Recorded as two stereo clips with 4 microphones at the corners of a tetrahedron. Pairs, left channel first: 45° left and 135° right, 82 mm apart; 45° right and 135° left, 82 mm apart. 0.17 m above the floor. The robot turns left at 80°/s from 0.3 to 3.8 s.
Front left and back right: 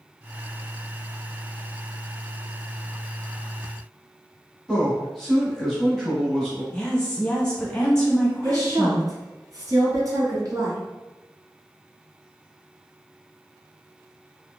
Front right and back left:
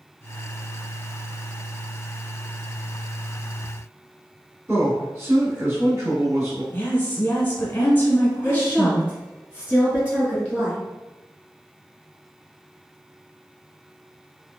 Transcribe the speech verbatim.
Oh, soon as one trouble was... Yes, yes, but answer my question. Shocked, still betokened life.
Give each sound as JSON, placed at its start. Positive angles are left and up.
{"t": 4.7, "sound": "a man speaking", "azimuth_deg": 130, "distance_m": 1.4}
{"t": 6.7, "sound": "a woman speaking", "azimuth_deg": -20, "distance_m": 1.1}
{"t": 8.4, "sound": "a woman speaking", "azimuth_deg": -155, "distance_m": 1.9}